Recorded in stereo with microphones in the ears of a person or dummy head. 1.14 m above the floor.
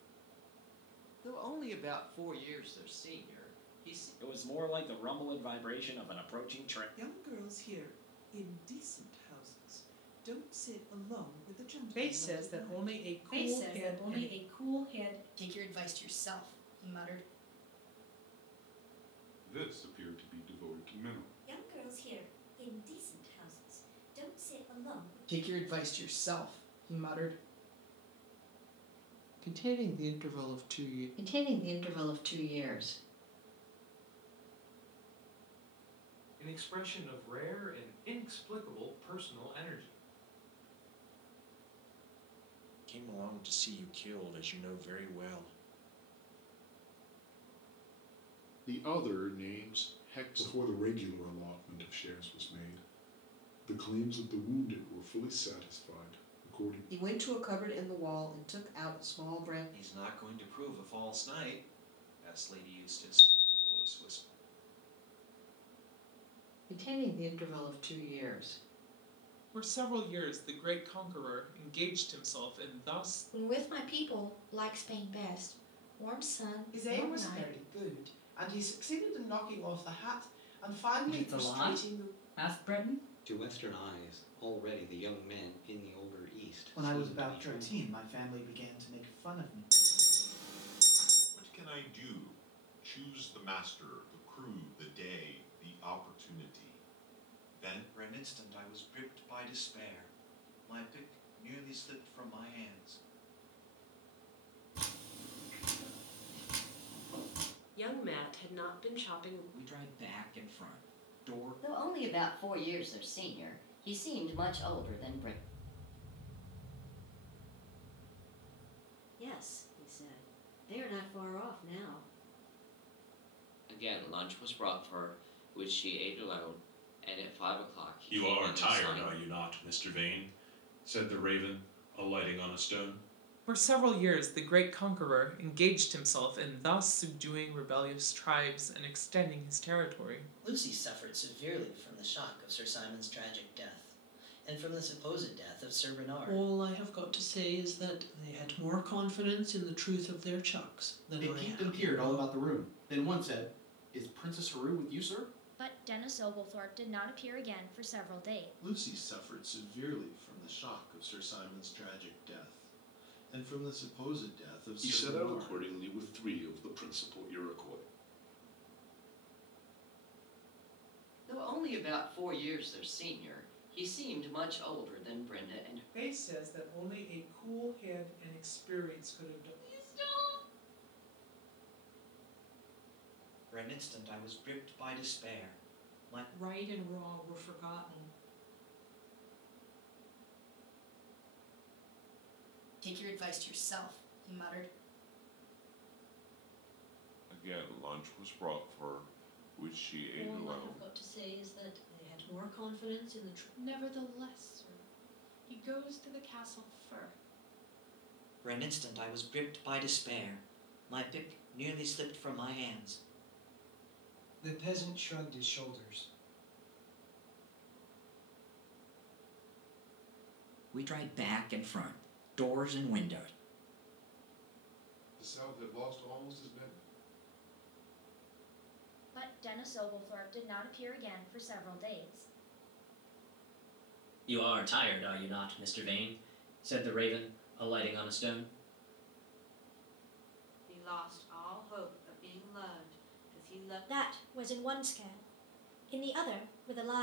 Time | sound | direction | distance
1.2 | a woman speaking | 25° left (ahead or behind) | 0.5 m
4.2 | a man speaking | 10° left (ahead or behind) | 0.9 m
7.0 | a woman speaking | 55° right (ahead or behind) | 1.2 m
11.9 | a woman speaking | 5° right (ahead or behind) | 0.7 m
13.3 | a woman speaking | 10° right (ahead or behind) | 2.5 m
15.4 | a woman speaking | 70° right (ahead or behind) | 1.2 m
19.4 | a man speaking | 50° right (ahead or behind) | 1.8 m
21.5 | a woman speaking | 45° right (ahead or behind) | 2 m
25.3 | a woman speaking | 15° right (ahead or behind) | 0.7 m
29.4 | a woman speaking | 20° right (ahead or behind) | 0.5 m
31.2 | a woman speaking | 10° right (ahead or behind) | 1.4 m
36.4 | a man speaking | 30° right (ahead or behind) | 1.9 m
42.9 | a man speaking | 35° right (ahead or behind) | 0.6 m
48.7 | a man speaking | 10° left (ahead or behind) | 0.5 m
50.4 | a man speaking | 30° left (ahead or behind) | 0.8 m
56.9 | a woman speaking | 15° right (ahead or behind) | 0.8 m
59.7 | a man speaking | 35° right (ahead or behind) | 1.2 m
63.2 | a chime | 50° left (ahead or behind) | 0.8 m
66.7 | a woman speaking | 15° right (ahead or behind) | 1.4 m
69.5 | a woman speaking | 25° right (ahead or behind) | 1.0 m
73.3 | a woman speaking | 45° left (ahead or behind) | 1.0 m
76.7 | a woman speaking | 10° left (ahead or behind) | 2.5 m
81.1 | a man speaking | 65° left (ahead or behind) | 0.7 m
83.3 | a man speaking | 30° left (ahead or behind) | 0.9 m
86.8 | a man speaking | 15° left (ahead or behind) | 2 m
89.7 | an alarm | 20° right (ahead or behind) | 0.6 m
91.3 | a man speaking | 10° left (ahead or behind) | 2.5 m
97.9 | a man speaking | 25° left (ahead or behind) | 2.5 m
104.8 | dripping | 50° right (ahead or behind) | 2 m
107.8 | a woman speaking | 50° left (ahead or behind) | 0.8 m
109.5 | a man speaking | 30° right (ahead or behind) | 1.6 m
111.6 | a woman speaking | 25° left (ahead or behind) | 0.9 m
114.3 | an explosion | 35° right (ahead or behind) | 2 m
119.2 | a woman speaking | 30° left (ahead or behind) | 0.6 m
123.7 | a man speaking | 30° left (ahead or behind) | 0.7 m
128.1 | a man speaking | 45° right (ahead or behind) | 1.8 m
133.5 | a woman speaking | 60° right (ahead or behind) | 0.6 m
140.4 | a man speaking | 15° right (ahead or behind) | 1.8 m
146.3 | a woman speaking | 60° right (ahead or behind) | 1.2 m
151.2 | a man speaking | centre (ahead or behind) | 2.5 m
155.6 | a woman speaking | 60° right (ahead or behind) | 0.7 m
158.6 | a man speaking | 20° left (ahead or behind) | 1.1 m
164.8 | a man speaking | 5° right (ahead or behind) | 1.7 m
171.3 | a woman speaking | 5° right (ahead or behind) | 2 m
175.9 | a woman speaking | 50° right (ahead or behind) | 2 m
179.6 | crying | 75° left (ahead or behind) | 0.8 m
183.5 | a man speaking | 5° right (ahead or behind) | 2.5 m
186.3 | a woman speaking | 60° right (ahead or behind) | 0.9 m
192.8 | a woman speaking | 85° right | 1.3 m
197.3 | a man speaking | 20° right (ahead or behind) | 0.6 m
200.2 | a woman speaking | 20° left (ahead or behind) | 1.8 m
203.6 | a woman speaking | 25° right (ahead or behind) | 1.2 m
208.4 | a man speaking | 35° right (ahead or behind) | 1.2 m
214.4 | a man speaking | 10° left (ahead or behind) | 2.5 m
220.7 | a man speaking | 60° right (ahead or behind) | 0.6 m
225.2 | a man speaking | 30° left (ahead or behind) | 2.5 m
229.2 | a woman speaking | 20° left (ahead or behind) | 1.0 m
234.3 | a man speaking | 50° right (ahead or behind) | 1.2 m
240.7 | a woman speaking | centre (ahead or behind) | 1.8 m
243.9 | a woman speaking | 20° right (ahead or behind) | 0.7 m